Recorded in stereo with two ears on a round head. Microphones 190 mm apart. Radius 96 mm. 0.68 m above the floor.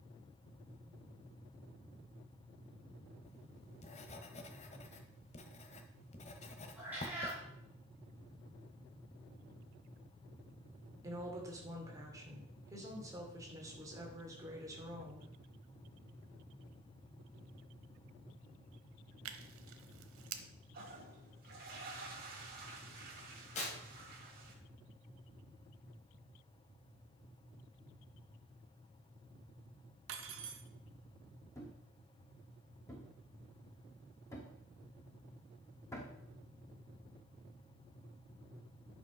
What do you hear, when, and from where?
3.2 s writing: 30° left (ahead or behind), 1.0 m
6.8 s a cat meowing: 10° right (ahead or behind), 4.5 m
11.0 s a woman speaking: 15° right (ahead or behind), 2.5 m
19.2 s tearing paper: 70° right (ahead or behind), 1.0 m
20.7 s a toilet flushing: 45° right (ahead or behind), 2.5 m
23.6 s tearing paper: 35° left (ahead or behind), 3 m
30.1 s cutlery clinking: 65° right (ahead or behind), 1.0 m
31.6 s a thud: 15° left (ahead or behind), 2.5 m